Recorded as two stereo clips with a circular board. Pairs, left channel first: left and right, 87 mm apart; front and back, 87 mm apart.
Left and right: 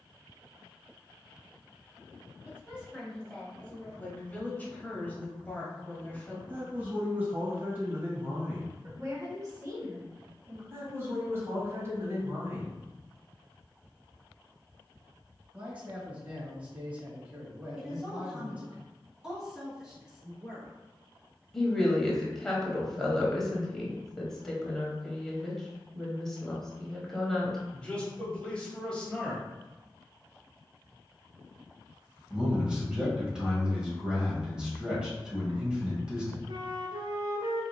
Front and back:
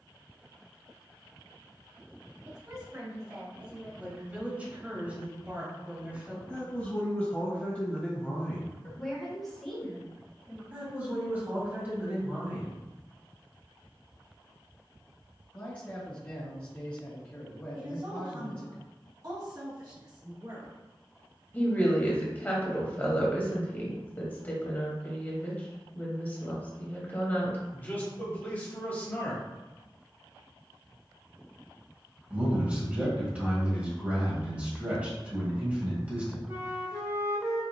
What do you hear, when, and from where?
2.5 s a woman speaking: 155° right, 1.6 m; by 3.9 s 125° left, 1.4 m
4.0 s a woman speaking: 130° left, 1.1 m
6.5 s a man speaking: 50° right, 1.2 m
8.8 s a woman speaking: 85° right, 1.7 m
10.7 s a man speaking: 125° right, 1.5 m
15.5 s a man speaking: 45° right, 1.2 m
17.8 s a woman speaking: 170° right, 1.9 m
21.5 s a woman speaking: 10° left, 0.9 m
27.7 s a man speaking: 35° left, 1.1 m
32.3 s a man speaking: 145° right, 1.3 m
36.5 s a flute: 115° right, 0.8 m